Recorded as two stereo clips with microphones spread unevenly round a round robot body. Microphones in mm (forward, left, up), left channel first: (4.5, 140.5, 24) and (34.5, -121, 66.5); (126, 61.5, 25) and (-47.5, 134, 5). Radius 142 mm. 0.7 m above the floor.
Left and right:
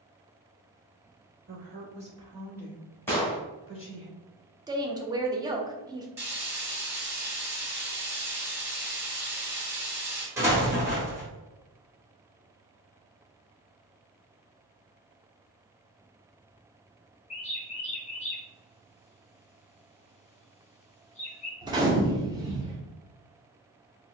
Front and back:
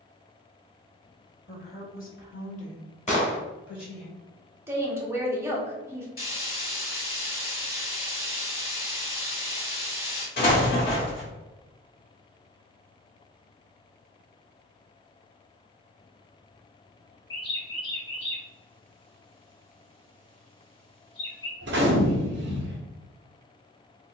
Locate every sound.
1.5 s a woman speaking: 40° right, 1.3 m; by 4.1 s 45° left, 1.6 m
3.1 s an explosion: 25° left, 1.6 m
4.7 s a woman speaking: 160° right, 0.5 m
6.2 s frying: 5° left, 1.7 m
10.4 s an explosion: straight ahead, 1.4 m
17.3 s a bird: 40° left, 1.6 m
21.6 s a gunshot: 160° right, 0.6 m